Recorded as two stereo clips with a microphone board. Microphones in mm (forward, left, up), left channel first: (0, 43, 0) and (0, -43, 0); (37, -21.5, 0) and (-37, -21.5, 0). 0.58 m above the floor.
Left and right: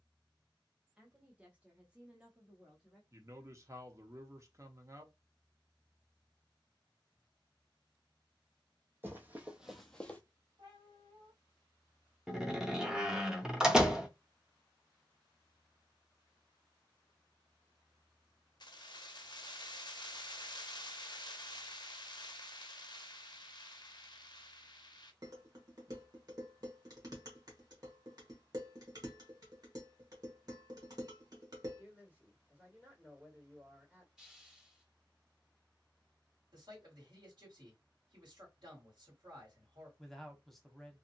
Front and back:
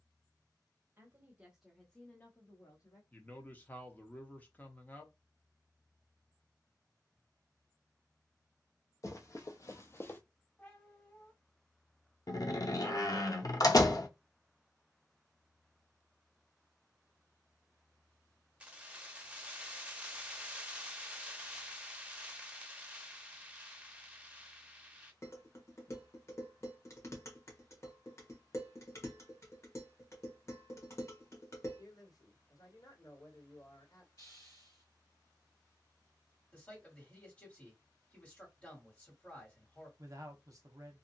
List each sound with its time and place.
1.0 s a woman speaking: 155° right, 1.0 m; by 3.0 s 5° right, 1.3 m
3.1 s a man speaking: 55° right, 0.8 m
9.0 s running footsteps: 35° right, 0.9 m; by 10.2 s 35° left, 0.7 m
10.6 s a cat meowing: 75° right, 1.2 m
12.3 s a door slam: 10° right, 0.6 m
18.6 s keys jangling: 105° left, 0.6 m
25.2 s dishes clattering: 50° right, 1.1 m
31.8 s a man speaking: 20° right, 1.7 m
34.2 s a hiss: 5° right, 1.9 m
36.5 s a man speaking: 70° right, 2 m
40.0 s a man speaking: 175° left, 0.8 m